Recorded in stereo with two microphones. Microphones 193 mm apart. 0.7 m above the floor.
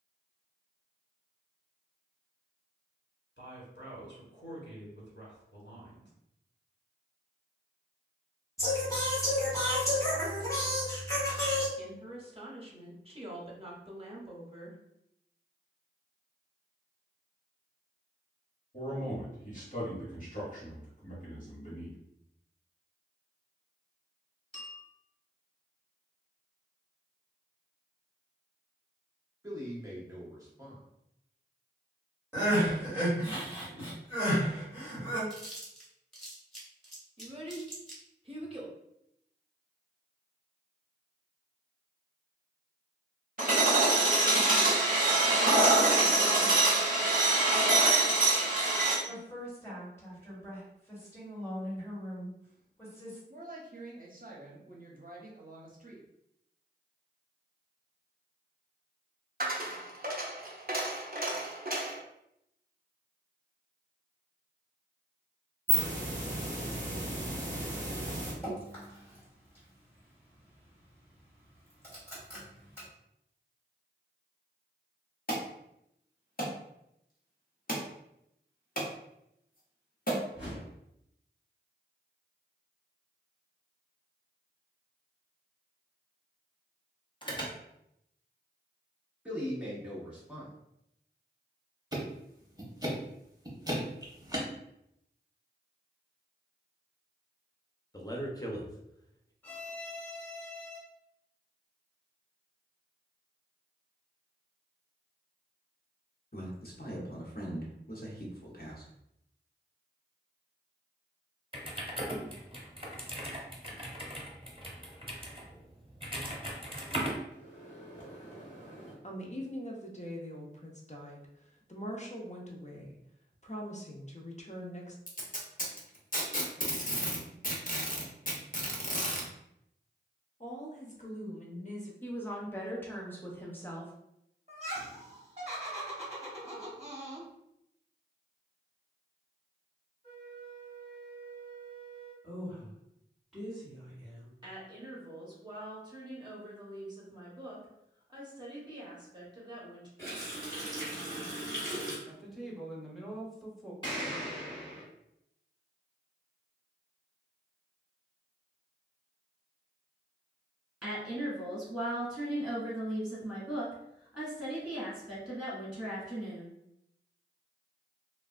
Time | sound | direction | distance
3.4 | a woman speaking | 70° left (ahead or behind) | 1.2 m
8.6 | singing | 15° left (ahead or behind) | 1.0 m
11.8 | a woman speaking | 30° right (ahead or behind) | 0.7 m
18.7 | a man speaking | 45° left (ahead or behind) | 1.2 m
24.5 | a bell | 25° left (ahead or behind) | 1.5 m
29.4 | a man speaking | 15° right (ahead or behind) | 1.0 m
32.3 | crying | 10° right (ahead or behind) | 1.7 m
35.3 | chewing | centre (ahead or behind) | 1.0 m
37.2 | a child speaking | 30° right (ahead or behind) | 0.8 m
43.4 | hammering | 45° right (ahead or behind) | 1.0 m
49.1 | a woman speaking | 15° left (ahead or behind) | 1.7 m
53.3 | a woman speaking | 45° right (ahead or behind) | 0.7 m
59.4 | a dropped coin | 50° right (ahead or behind) | 0.5 m
65.7 | a hiss | 40° right (ahead or behind) | 0.8 m
68.4 | dripping | 10° left (ahead or behind) | 1.8 m
75.3 | an alarm | 50° left (ahead or behind) | 0.8 m
80.3 | a whoosh | 5° right (ahead or behind) | 1.5 m
87.2 | an alarm | 25° left (ahead or behind) | 0.6 m
89.2 | a man speaking | 5° right (ahead or behind) | 1.1 m
91.9 | ticking | 20° right (ahead or behind) | 0.7 m
97.9 | a man speaking | 20° left (ahead or behind) | 0.5 m
99.4 | a violin | 10° left (ahead or behind) | 1.1 m
106.3 | a man speaking | 55° left (ahead or behind) | 0.8 m
111.5 | typing on a keyboard | 30° right (ahead or behind) | 0.7 m
117.3 | a microwave | 35° left (ahead or behind) | 1.1 m
119.0 | a woman speaking | 40° left (ahead or behind) | 0.5 m
125.1 | tape being pulled | 45° left (ahead or behind) | 0.7 m
130.4 | a woman speaking | 40° left (ahead or behind) | 0.7 m
132.0 | a woman speaking | 10° left (ahead or behind) | 0.6 m
134.5 | laughter | 35° right (ahead or behind) | 1.2 m
140.0 | a flute | 45° right (ahead or behind) | 1.3 m
142.2 | a woman speaking | 5° left (ahead or behind) | 1.7 m
144.4 | a woman speaking | 20° right (ahead or behind) | 0.9 m
150.0 | a running tap | 20° left (ahead or behind) | 1.6 m
152.1 | a man speaking | centre (ahead or behind) | 0.7 m
153.8 | an explosion | 25° left (ahead or behind) | 1.7 m
160.8 | a woman speaking | 10° right (ahead or behind) | 1.1 m